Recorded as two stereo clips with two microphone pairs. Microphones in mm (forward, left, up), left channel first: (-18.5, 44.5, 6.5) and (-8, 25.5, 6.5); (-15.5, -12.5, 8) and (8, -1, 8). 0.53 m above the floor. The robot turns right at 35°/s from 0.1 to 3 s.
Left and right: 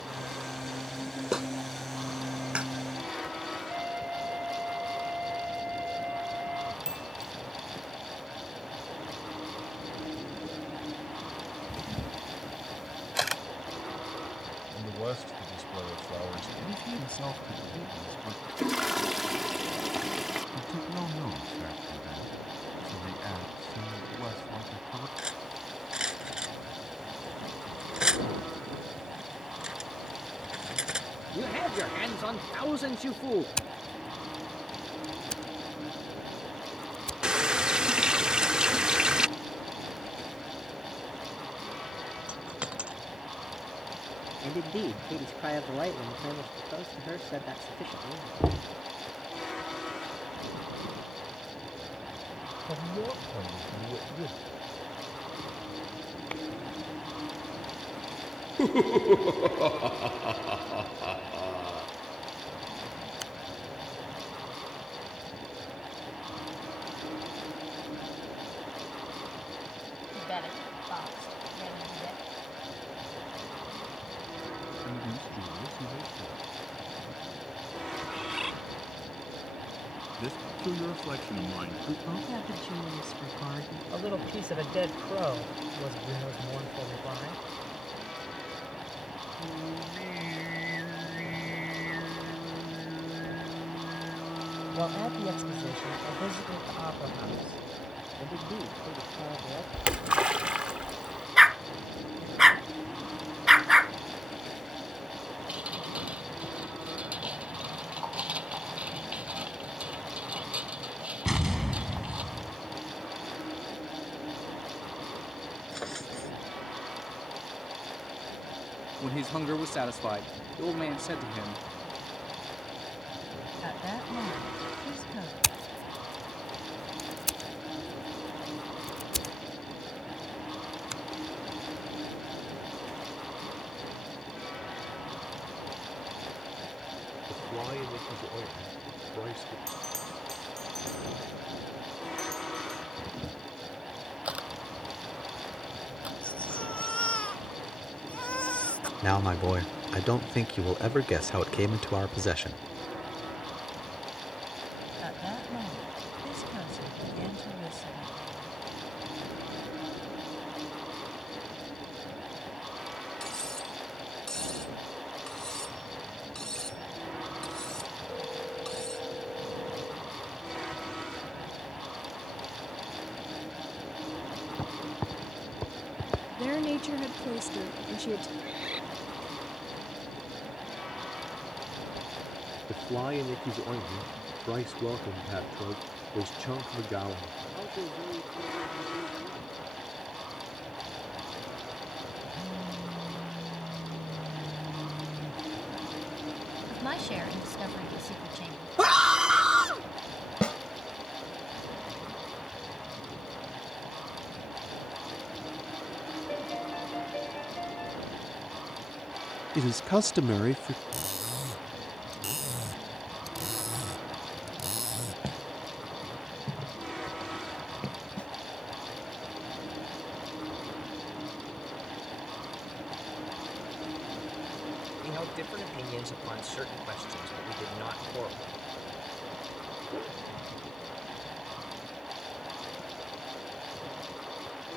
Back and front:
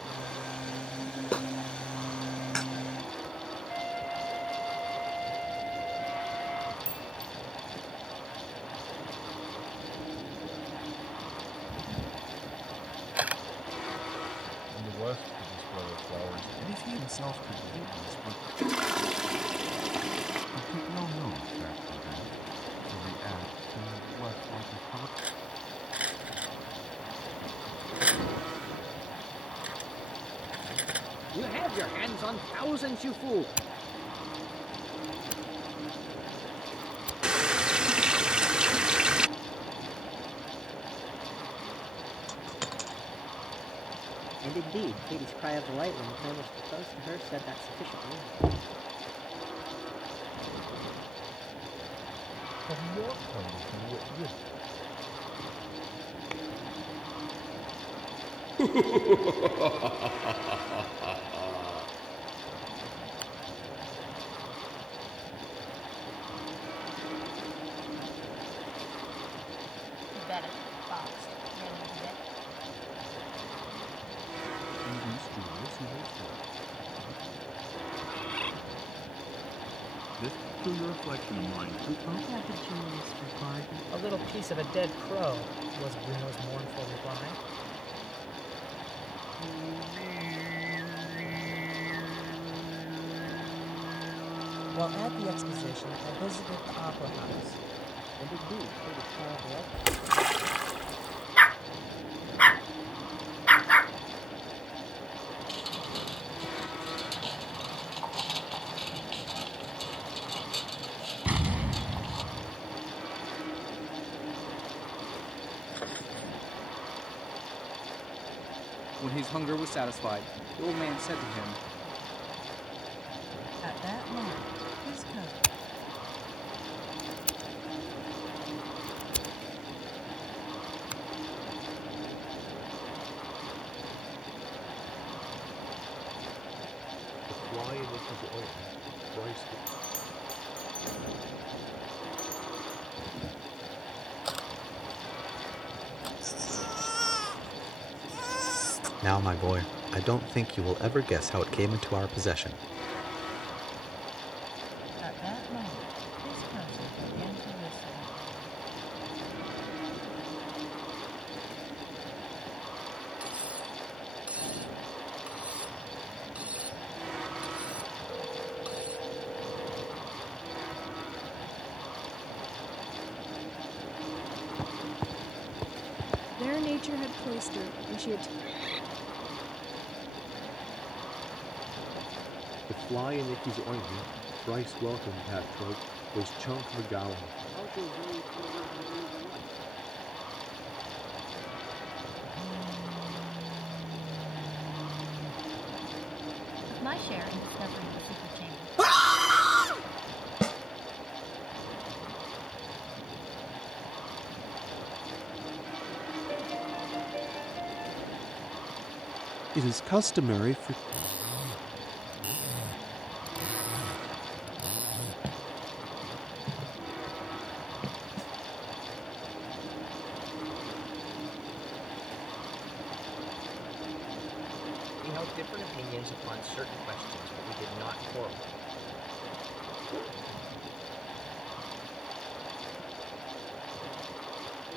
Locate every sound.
1.3 s a clap: 125° right; by 2.7 s 80° right
3.7 s a flute: 75° right
6.8 s a chime: 10° right
11.7 s a camera shutter: 30° left
14.8 s a man speaking: 30° left
16.6 s a man speaking: 130° left
18.5 s a toilet flushing: 5° left
20.6 s a man speaking: 145° right
25.2 s cutlery clinking: 5° right
31.3 s a man speaking: 160° left
33.6 s scissors: 65° left
37.2 s a running tap: 15° right
42.3 s a dropped coin: 65° right
44.4 s a man speaking: 135° left
48.4 s knocking: 20° right
52.7 s a man speaking: 130° left
56.3 s a clap: 145° left
58.6 s laughter: 135° left
63.2 s a finger snap: 160° right
70.2 s a woman speaking: 80° left
74.8 s a man speaking: 125° left
78.1 s a bird: 140° right
80.2 s a man speaking: 135° right
82.0 s a woman speaking: 60° left
83.9 s a man speaking: 65° right
89.4 s singing: 65° left
94.7 s a woman speaking: 75° right
98.2 s a man speaking: 165° left
99.7 s a splash: 55° right
101.4 s a dog barking: 130° right
105.5 s dripping: 70° right
111.2 s an explosion: 10° left
115.7 s a drawer: 165° right
119.0 s a man speaking: 155° left
123.6 s a woman speaking: 95° left
125.4 s scissors: 170° right
130.9 s a finger snap: straight ahead
137.3 s a man speaking: 160° left
139.7 s a bell: 175° right
143.0 s a camera shutter: 60° right
146.2 s a baby crying: 130° left
149.0 s a man speaking: 80° left
155.0 s a woman speaking: 135° right
163.2 s cutlery clinking: 60° left
168.1 s a phone ringing: 165° left
174.5 s footsteps: 125° left; by 176.3 s 95° left
176.4 s a woman speaking: 30° left
178.4 s a bird: 30° right
182.7 s a man speaking: 95° right
187.5 s a man speaking: 130° right
192.3 s a phone buzzing: 95° left
196.7 s a woman speaking: 20° left
198.8 s a scream: 45° right
200.4 s a snare drum: 145° left
206.3 s a piano: 70° left
209.6 s a man speaking: 70° left
210.9 s cutlery clinking: 20° left
215.2 s footsteps: straight ahead; by 218.0 s 20° right
218.2 s a snare drum: 110° left
225.0 s a man speaking: 15° left
229.9 s a whoosh: 45° right